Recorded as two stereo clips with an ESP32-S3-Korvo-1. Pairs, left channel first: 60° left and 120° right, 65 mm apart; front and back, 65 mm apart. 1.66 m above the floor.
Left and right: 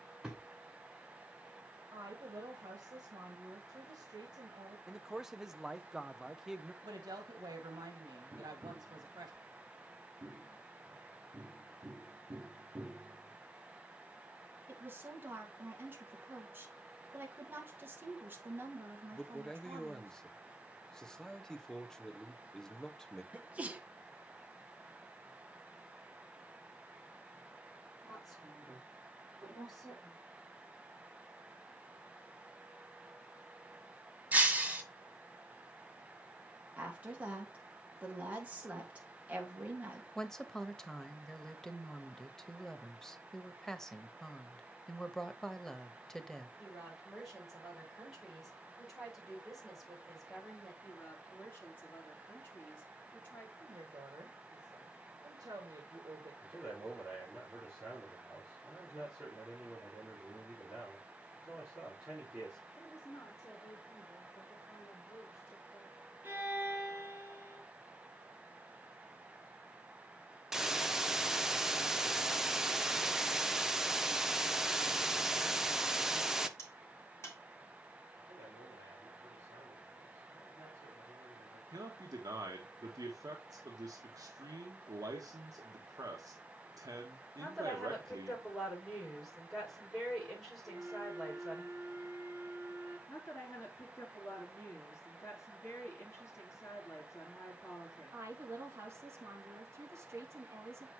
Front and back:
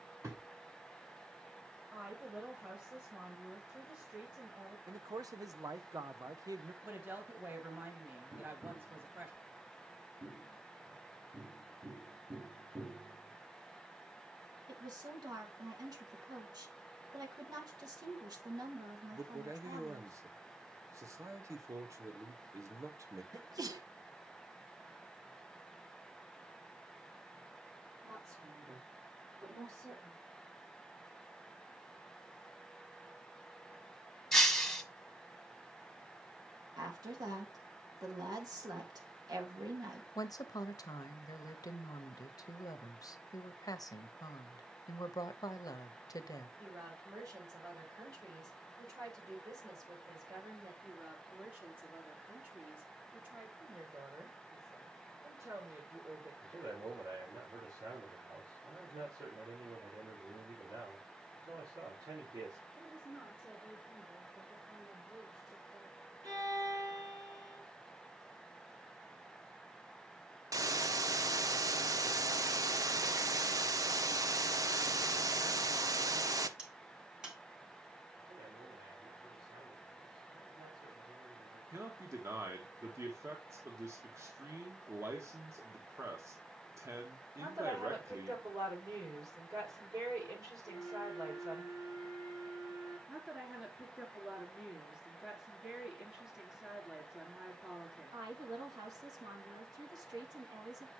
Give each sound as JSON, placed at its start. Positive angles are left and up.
{"t": 0.2, "sound": "a thud", "azimuth_deg": 160, "distance_m": 2.5}
{"t": 1.9, "sound": "a woman speaking", "azimuth_deg": -110, "distance_m": 1.4}
{"t": 4.9, "sound": "a man speaking", "azimuth_deg": 155, "distance_m": 0.7}
{"t": 6.8, "sound": "a woman speaking", "azimuth_deg": -120, "distance_m": 1.9}
{"t": 8.3, "sound": "tapping", "azimuth_deg": -165, "distance_m": 1.8}
{"t": 14.7, "sound": "a woman speaking", "azimuth_deg": 180, "distance_m": 1.8}
{"t": 19.1, "sound": "a man speaking", "azimuth_deg": 140, "distance_m": 1.2}
{"t": 23.3, "sound": "a sneeze", "azimuth_deg": 170, "distance_m": 1.3}
{"t": 28.0, "sound": "a woman speaking", "azimuth_deg": 150, "distance_m": 4.5}
{"t": 34.3, "sound": "breaking glass", "azimuth_deg": -80, "distance_m": 1.7}
{"t": 36.8, "sound": "a woman speaking", "azimuth_deg": 170, "distance_m": 2.5}
{"t": 40.1, "sound": "a woman speaking", "azimuth_deg": -20, "distance_m": 1.0}
{"t": 46.6, "sound": "a woman speaking", "azimuth_deg": 155, "distance_m": 6.0}
{"t": 50.8, "sound": "a woman speaking", "azimuth_deg": 120, "distance_m": 3.0}
{"t": 53.6, "sound": "a woman speaking", "azimuth_deg": -135, "distance_m": 2.0}
{"t": 56.4, "sound": "a man speaking", "azimuth_deg": 165, "distance_m": 5.0}
{"t": 62.8, "sound": "a woman speaking", "azimuth_deg": 105, "distance_m": 2.0}
{"t": 66.2, "sound": "a violin", "azimuth_deg": -175, "distance_m": 3.0}
{"t": 70.5, "sound": "a hiss", "azimuth_deg": 155, "distance_m": 0.7}
{"t": 76.6, "sound": "a crack", "azimuth_deg": 105, "distance_m": 2.0}
{"t": 78.2, "sound": "a man speaking", "azimuth_deg": 165, "distance_m": 4.5}
{"t": 81.7, "sound": "a man speaking", "azimuth_deg": -140, "distance_m": 1.6}
{"t": 87.4, "sound": "a woman speaking", "azimuth_deg": 150, "distance_m": 7.0}
{"t": 90.6, "sound": "a flute", "azimuth_deg": -170, "distance_m": 2.0}
{"t": 93.1, "sound": "a woman speaking", "azimuth_deg": 105, "distance_m": 3.5}
{"t": 98.1, "sound": "a woman speaking", "azimuth_deg": -170, "distance_m": 2.5}